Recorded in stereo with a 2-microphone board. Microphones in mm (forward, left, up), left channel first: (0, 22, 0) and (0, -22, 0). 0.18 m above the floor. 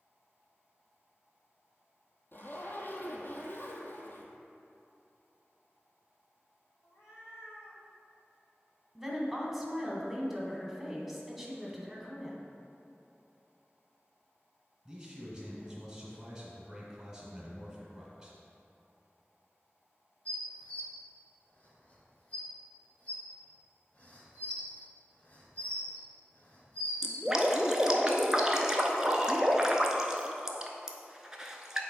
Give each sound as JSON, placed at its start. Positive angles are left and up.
{"t": 2.3, "sound": "a zipper", "side_deg": 50, "distance_m": 0.9}
{"t": 6.8, "sound": "a cat meowing", "side_deg": 85, "distance_m": 1.8}
{"t": 8.9, "sound": "a woman speaking", "side_deg": -5, "distance_m": 1.1}
{"t": 14.8, "sound": "a man speaking", "side_deg": 0, "distance_m": 1.5}
{"t": 20.2, "sound": "dishes clattering", "side_deg": 30, "distance_m": 1.7}
{"t": 27.0, "sound": "dripping", "side_deg": -15, "distance_m": 0.7}